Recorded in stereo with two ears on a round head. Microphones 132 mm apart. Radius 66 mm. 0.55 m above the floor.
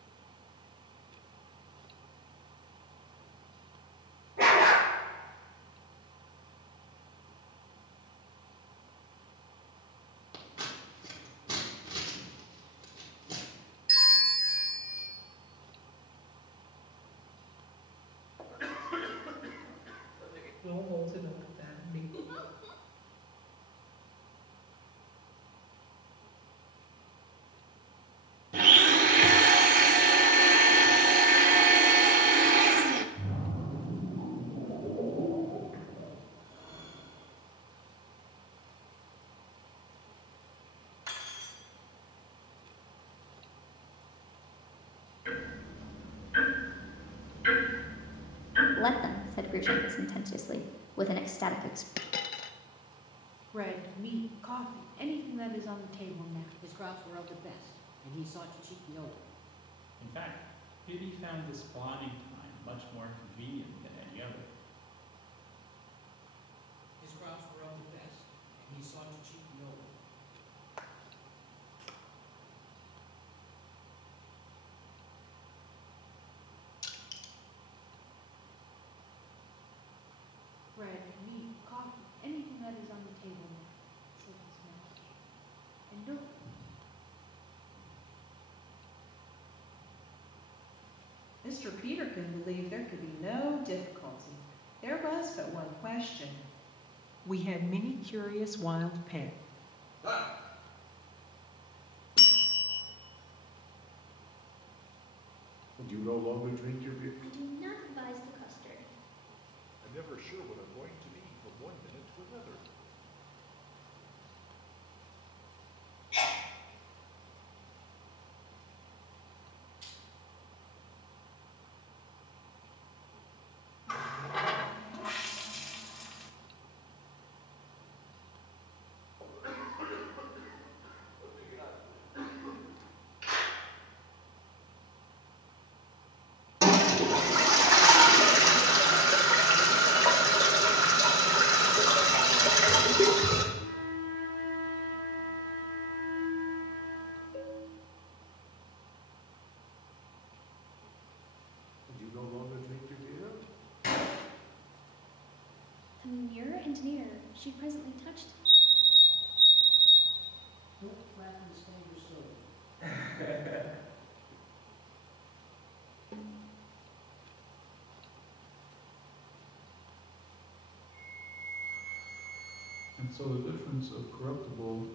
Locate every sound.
4.4 s a dog barking: 75° right (ahead or behind), 4 m
10.3 s scissors: 30° right (ahead or behind), 1.7 m
13.9 s a bell: 10° right (ahead or behind), 1.5 m
18.4 s a cough: centre (ahead or behind), 0.9 m
20.6 s a woman speaking: 60° right (ahead or behind), 2 m
22.1 s a giggle: 10° left (ahead or behind), 1.2 m
28.5 s a blender: 55° right (ahead or behind), 0.5 m
33.1 s a splash: 80° right, 4.5 m
36.3 s a whoosh: 20° right (ahead or behind), 2 m
41.1 s cutlery clinking: 20° right (ahead or behind), 1.9 m
45.2 s ticking: 60° right (ahead or behind), 4.5 m
48.8 s a woman speaking: 25° left (ahead or behind), 0.8 m
52.0 s a dropped coin: 65° left (ahead or behind), 0.6 m
53.5 s a woman speaking: 15° right (ahead or behind), 1.1 m
56.6 s a man speaking: 15° right (ahead or behind), 0.8 m
60.0 s a man speaking: 40° right (ahead or behind), 2 m
67.0 s a man speaking: 65° right (ahead or behind), 3 m
70.8 s footsteps: 5° right (ahead or behind), 0.9 m; by 72.0 s 50° right (ahead or behind), 0.8 m
76.8 s crushing: 25° left (ahead or behind), 0.9 m
80.8 s a woman speaking: 20° right (ahead or behind), 1.0 m
86.4 s breathing: 50° right (ahead or behind), 2.5 m
91.4 s a woman speaking: 10° left (ahead or behind), 1.2 m
97.2 s a woman speaking: centre (ahead or behind), 0.7 m
100.0 s a shout: 25° right (ahead or behind), 1.4 m
102.2 s a bell: 35° left (ahead or behind), 1.3 m
105.8 s a man speaking: 35° right (ahead or behind), 1.3 m
107.2 s a woman speaking: 55° right (ahead or behind), 1.9 m
109.8 s a man speaking: 10° right (ahead or behind), 1.3 m
116.1 s a sneeze: 35° left (ahead or behind), 1.1 m
119.8 s crushing: 65° right (ahead or behind), 3.5 m
123.9 s a running tap: centre (ahead or behind), 0.8 m
129.2 s a cough: 30° right (ahead or behind), 1.9 m
133.2 s a clap: 65° right (ahead or behind), 3 m
136.6 s a toilet flushing: 25° right (ahead or behind), 1.0 m
143.6 s a flute: 80° right, 2.5 m
147.3 s a cowbell: 65° left (ahead or behind), 1.1 m
151.9 s a man speaking: 25° right (ahead or behind), 1.3 m
153.8 s a gunshot: 60° left (ahead or behind), 1.6 m
156.0 s a woman speaking: 40° right (ahead or behind), 1.0 m
158.4 s a fire alarm: 55° right (ahead or behind), 4 m
160.8 s a man speaking: 75° right (ahead or behind), 3 m
162.8 s laughter: 75° right (ahead or behind), 3.5 m
166.1 s a snare drum: 45° right (ahead or behind), 0.9 m
170.9 s a flute: 50° right (ahead or behind), 4 m
173.0 s a man speaking: 20° right (ahead or behind), 1.8 m